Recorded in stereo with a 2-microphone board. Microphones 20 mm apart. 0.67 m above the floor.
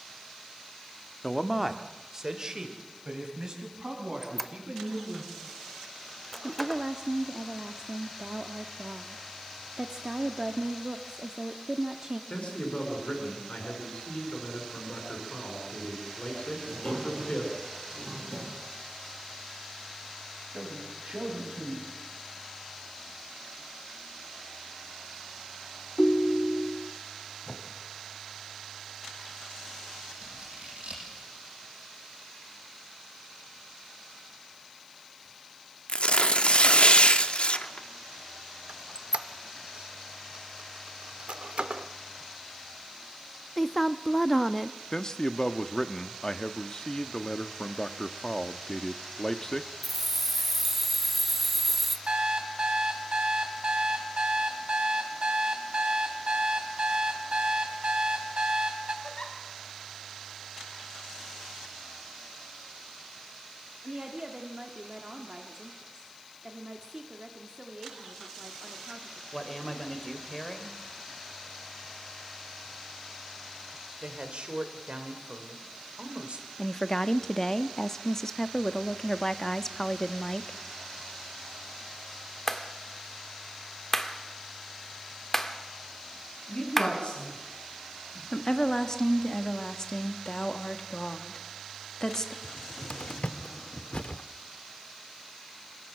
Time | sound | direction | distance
1.2 | a man speaking | 25° left (ahead or behind) | 0.9 m
4.2 | a squeak | 10° left (ahead or behind) | 0.9 m
6.4 | a woman speaking | 40° right (ahead or behind) | 0.9 m
12.3 | a man speaking | 75° left (ahead or behind) | 6.5 m
16.7 | a drawer | 15° right (ahead or behind) | 6 m
20.5 | a man speaking | 45° right (ahead or behind) | 5 m
26.0 | a ringtone | 55° left (ahead or behind) | 0.6 m
27.5 | a whoosh | 35° left (ahead or behind) | 1.8 m
30.2 | scissors | 75° right (ahead or behind) | 6.5 m
35.9 | tearing paper | 65° left (ahead or behind) | 0.8 m
38.7 | a squeak | 70° right (ahead or behind) | 0.7 m
43.6 | a woman speaking | 10° left (ahead or behind) | 0.5 m
44.9 | a man speaking | 30° left (ahead or behind) | 0.8 m
49.8 | keys jangling | 10° right (ahead or behind) | 0.9 m
52.1 | an alarm clock | 70° right (ahead or behind) | 2.5 m
59.0 | a giggle | 35° left (ahead or behind) | 3.5 m
63.8 | a woman speaking | 35° right (ahead or behind) | 1.5 m
69.3 | a woman speaking | 15° left (ahead or behind) | 2.5 m
74.0 | a woman speaking | 65° right (ahead or behind) | 2 m
76.6 | a woman speaking | 20° left (ahead or behind) | 0.7 m
82.5 | a clap | 15° left (ahead or behind) | 1.3 m
86.5 | a woman speaking | 55° left (ahead or behind) | 8.5 m
88.3 | a woman speaking | 30° left (ahead or behind) | 1.2 m
92.4 | a cupboard door | 75° left (ahead or behind) | 0.7 m